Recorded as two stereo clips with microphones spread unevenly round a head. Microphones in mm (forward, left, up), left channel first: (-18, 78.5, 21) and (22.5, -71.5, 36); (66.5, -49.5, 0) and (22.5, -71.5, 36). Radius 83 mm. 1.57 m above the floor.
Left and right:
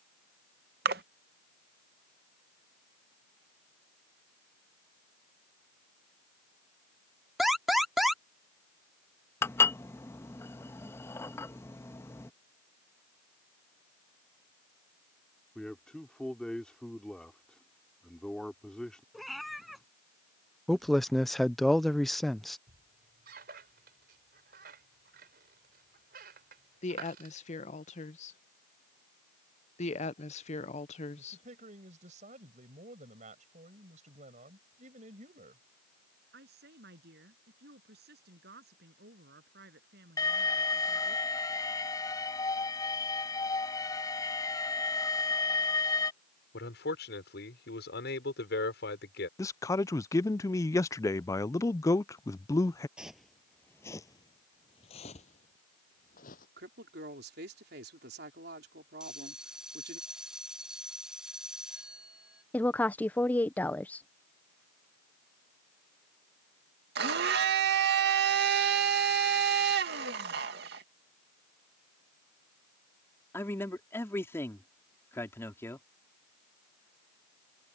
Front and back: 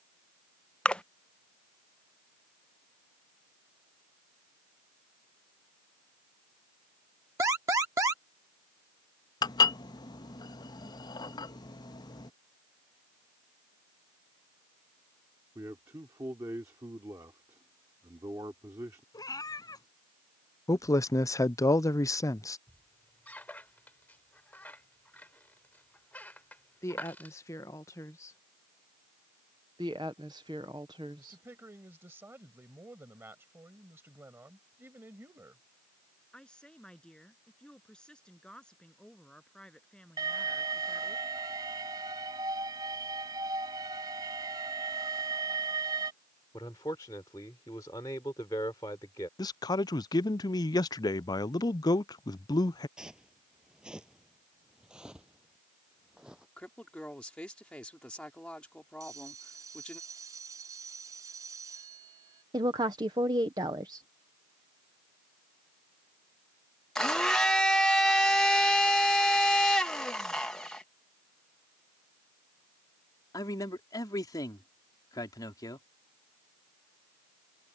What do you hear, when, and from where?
0.8 s a splash: 70° right
7.4 s an alarm: 165° right
9.4 s dishes clattering: 30° left
15.6 s a man speaking: 170° right
19.1 s a cat meowing: 10° left
20.7 s a man speaking: 15° left
22.7 s a squeak: 45° right
26.8 s a woman speaking: 60° left
29.8 s a woman speaking: 155° left
31.2 s a man speaking: 120° right
36.3 s a woman speaking: 50° right
40.2 s an alarm: 175° left
46.5 s a man speaking: 80° left
49.4 s a man speaking: 30° left
53.0 s footsteps: 150° right; by 56.5 s 145° left
56.6 s a woman speaking: 50° right
59.0 s a bell: 160° right
62.5 s a woman speaking: 175° right
67.0 s a blender: 55° right
73.3 s a man speaking: 30° left